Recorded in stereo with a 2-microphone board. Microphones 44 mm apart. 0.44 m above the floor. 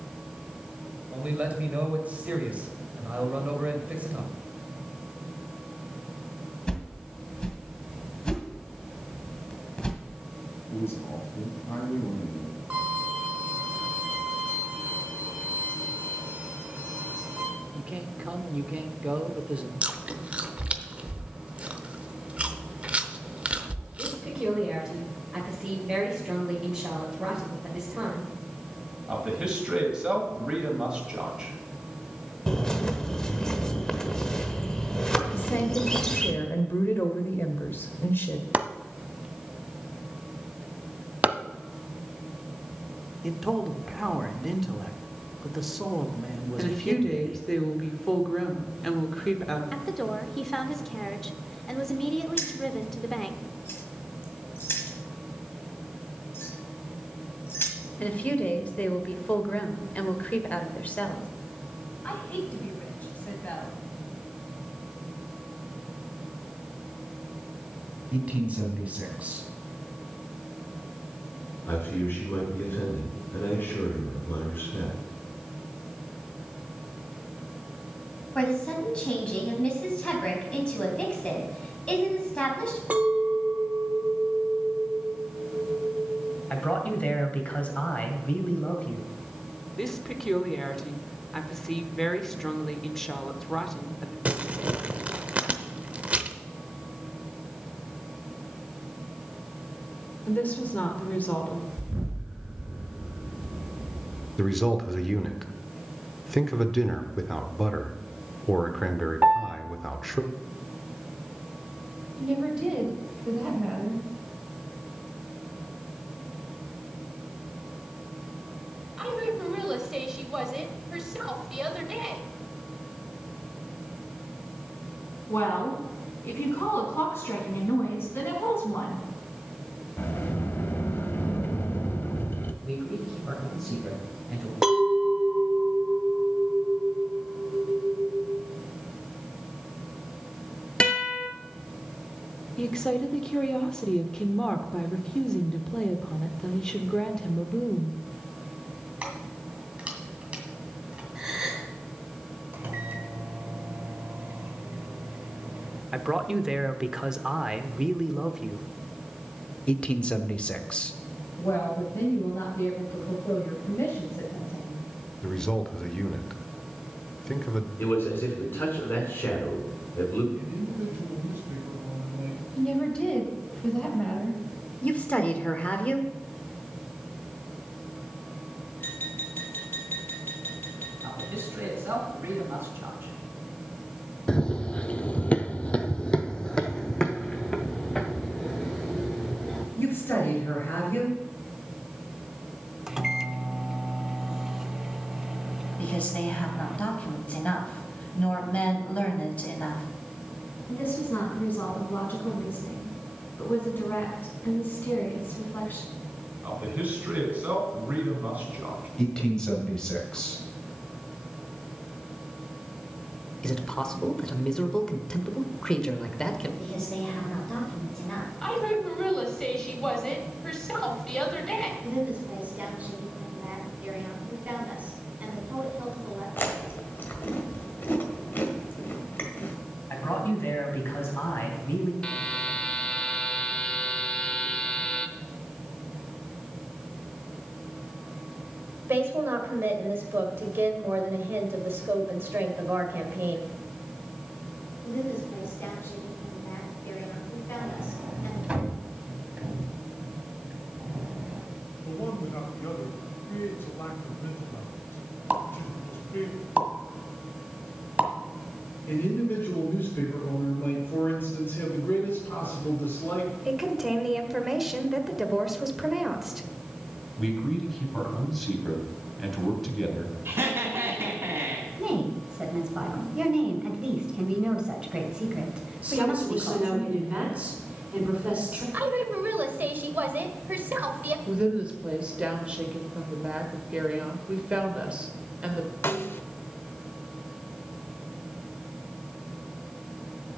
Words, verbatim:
Only let me know it's serious, and I'll run over and fix it up. It was awful. I really wanted to know. You can't come and you can't go, but there's a... This peculiarity I perceive very strongly in Charlotte's writing at this time. Of the history itself, the reader must judge. He sank into the chair and brooded over the embers and shed. It told of power and intellect, but the soul of man was... In a few days they will be full grown and will creep out. At the door he found his carriage and was immediately driven to the bank. In a few days they will be full grown and will creep out of their cell. I hate to be rich, said Belle. eighteen seventy-six. I fear she might be offended, and I assured her of my respect. For the sudden changing of Missus Tebrick into a vixen is an established... I brought you there because I really love you. This peculiarity I perceive very strongly in Charlotte's writing. This was not the result of... The result was a unit. Think of a dinner without butter, or a cranberry pie without sugar. You never did, for that matter. I heard Marilla say she wasn't herself the other day. Well, if you call a clock striking a noise, then it was one. We agreed to keep our own secret and to... He excited the curiosity of King Mark by refusing to play upon it that he should grant him a boon. I brought you there because I really love you. eighteen seventy-six. Well, but then you will not be able to fulfill your commissions at that time. The result is a unit. Think of it. It was as if the touch of that shadow that blew. You never did, for that matter. You've studied her, have you? Now, the history itself, the reader must judge. You've studied her, have you? Because they have not documents enough, nor men learned enough. This was not the result of logical reasoning, but was a direct and mysterious reflection. Of the history itself, the reader must judge. eighteen seventy-six. Is it possible that a miserable, contemptible creature like that can... Because they have not documents enough. I heard Marilla say she wasn't herself the other day. We knew this place establishing the man of Therion who found us, and the poet held to the left. I brought you there because I really... Space will not permit in this book to give more than a hint of the scope and strength of our campaign. We knew this place establishing the man of Therion who found us, and... The one without the other creates a lack of mental knowledge, which is the most painful. An individual newspaper owner might, for instance, have the greatest possible dislike. It contained the information that the divorce was pronounced. We agreed to keep our own secret and to work together. Nay, said Miss Byron, your name, at least, can be no such great secret. Scouts were sent out in advance and professed trust. I heard Marilla say she wasn't herself the... Within this place, down shaken from the back of Therion, we found us, and the...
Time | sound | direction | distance
1.1 | a man speaking | 35° right (ahead or behind) | 2 m
6.7 | a whoosh | 20° left (ahead or behind) | 2 m
10.7 | a man speaking | 65° left (ahead or behind) | 3 m
12.7 | a violin | 35° right (ahead or behind) | 5 m
17.8 | a man speaking | 30° right (ahead or behind) | 1.1 m
19.8 | chewing | 30° right (ahead or behind) | 0.8 m
24.0 | a woman speaking | 15° right (ahead or behind) | 2 m
29.1 | a man speaking | 20° right (ahead or behind) | 2.5 m
32.5 | a bird | 15° left (ahead or behind) | 1.0 m
35.3 | a woman speaking | 55° left (ahead or behind) | 1.4 m
38.5 | chopping | 35° right (ahead or behind) | 0.6 m
43.2 | a man speaking | 5° right (ahead or behind) | 1.0 m
46.6 | a woman speaking | 10° left (ahead or behind) | 1.3 m
49.7 | a woman speaking | 10° left (ahead or behind) | 1.0 m
52.4 | keys jangling | 60° left (ahead or behind) | 1.5 m
58.0 | a woman speaking | 35° left (ahead or behind) | 1.2 m
62.0 | a woman speaking | 40° left (ahead or behind) | 3.5 m
68.1 | a man speaking | 30° right (ahead or behind) | 3 m
71.7 | a man speaking | 55° left (ahead or behind) | 5 m
78.3 | a woman speaking | 25° left (ahead or behind) | 3.5 m
82.9 | a clink | 35° right (ahead or behind) | 0.9 m
86.5 | a man speaking | 35° left (ahead or behind) | 2 m
89.8 | a woman speaking | 10° left (ahead or behind) | 1.1 m
94.2 | crumpling | 30° right (ahead or behind) | 0.7 m
100.3 | a woman speaking | 40° left (ahead or behind) | 1.4 m
101.8 | an explosion | 40° right (ahead or behind) | 4.5 m
104.4 | a man speaking | 5° left (ahead or behind) | 0.9 m
109.2 | a piano | 40° right (ahead or behind) | 1.0 m
112.2 | a woman speaking | 15° right (ahead or behind) | 2 m
119.0 | a woman speaking | 10° right (ahead or behind) | 2 m
125.3 | a woman speaking | 60° left (ahead or behind) | 4 m
130.0 | a sliding door | 55° left (ahead or behind) | 0.7 m
132.6 | a man speaking | centre (ahead or behind) | 2.5 m
134.6 | a clink | 10° right (ahead or behind) | 0.8 m
140.8 | a guitar | 20° left (ahead or behind) | 1.3 m
142.6 | a woman speaking | 20° left (ahead or behind) | 0.8 m
149.0 | keys jangling | 30° right (ahead or behind) | 2 m
151.2 | a gasp | 15° right (ahead or behind) | 2.5 m
152.5 | a microwave | 50° right (ahead or behind) | 1.3 m
155.9 | a man speaking | 15° right (ahead or behind) | 0.8 m
159.7 | a man speaking | 25° left (ahead or behind) | 0.8 m
161.4 | a woman speaking | 65° left (ahead or behind) | 2.5 m
165.2 | a man speaking | 15° left (ahead or behind) | 1.0 m
167.8 | a man speaking | 50° left (ahead or behind) | 5 m
170.3 | a man speaking | 60° right (ahead or behind) | 3 m
172.6 | a woman speaking | 20° left (ahead or behind) | 2.5 m
174.8 | a woman speaking | 35° left (ahead or behind) | 1.4 m
178.8 | tapping | 50° left (ahead or behind) | 4 m
181.0 | a man speaking | 65° right (ahead or behind) | 4 m
184.3 | running footsteps | 20° left (ahead or behind) | 0.7 m
189.8 | a woman speaking | 50° left (ahead or behind) | 5 m
192.9 | a microwave | 10° right (ahead or behind) | 0.5 m
195.8 | a woman speaking | 30° left (ahead or behind) | 2.5 m
200.7 | a woman speaking | 45° left (ahead or behind) | 5 m
206.4 | a man speaking | 45° right (ahead or behind) | 4 m
209.0 | a man speaking | 20° left (ahead or behind) | 2 m
213.4 | a man speaking | 15° left (ahead or behind) | 1.1 m
216.6 | a woman speaking | 15° left (ahead or behind) | 1.9 m
218.4 | a woman speaking | 15° left (ahead or behind) | 3 m
221.8 | a woman speaking | 35° right (ahead or behind) | 4.5 m
226.4 | chewing | 50° left (ahead or behind) | 1.6 m
229.9 | a man speaking | 65° left (ahead or behind) | 3.5 m
232.0 | a buzzer | 20° left (ahead or behind) | 0.8 m
238.9 | a woman speaking | 55° right (ahead or behind) | 1.9 m
244.8 | a woman speaking | 60° left (ahead or behind) | 4.5 m
247.6 | a sliding door | 30° right (ahead or behind) | 1.5 m
251.8 | a man speaking | 60° left (ahead or behind) | 2.5 m
255.3 | a pop | 35° right (ahead or behind) | 1.8 m
258.9 | a man speaking | 55° left (ahead or behind) | 4.5 m
263.4 | a woman speaking | 5° right (ahead or behind) | 1.4 m
267.2 | a man speaking | centre (ahead or behind) | 3 m
270.2 | laughter | 60° right (ahead or behind) | 3.5 m
271.8 | a woman speaking | 20° right (ahead or behind) | 2 m
275.8 | a woman speaking | 30° right (ahead or behind) | 5 m
278.7 | a woman speaking | 45° right (ahead or behind) | 1.5 m
281.3 | a woman speaking | 25° right (ahead or behind) | 1.3 m
285.8 | a snare drum | 60° left (ahead or behind) | 0.5 m